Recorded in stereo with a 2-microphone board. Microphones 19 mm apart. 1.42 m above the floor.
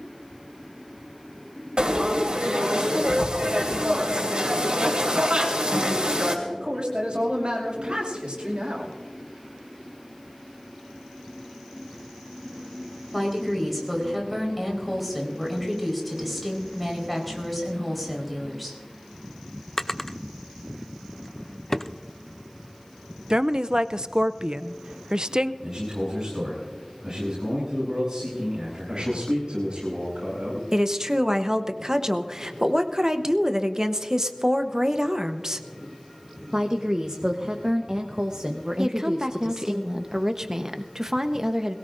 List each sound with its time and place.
1.8 s frying: 60° right (ahead or behind), 3 m
6.5 s a man speaking: 60° right (ahead or behind), 7 m
13.1 s a woman speaking: centre (ahead or behind), 4.5 m
19.8 s a drawer: 20° left (ahead or behind), 0.5 m
23.3 s a woman speaking: 45° right (ahead or behind), 0.5 m
25.6 s a man speaking: 25° right (ahead or behind), 8 m
28.9 s a man speaking: 50° right (ahead or behind), 8 m
30.7 s a woman speaking: 30° right (ahead or behind), 0.9 m
36.5 s a woman speaking: 45° right (ahead or behind), 1.1 m
38.8 s a woman speaking: 30° right (ahead or behind), 1.1 m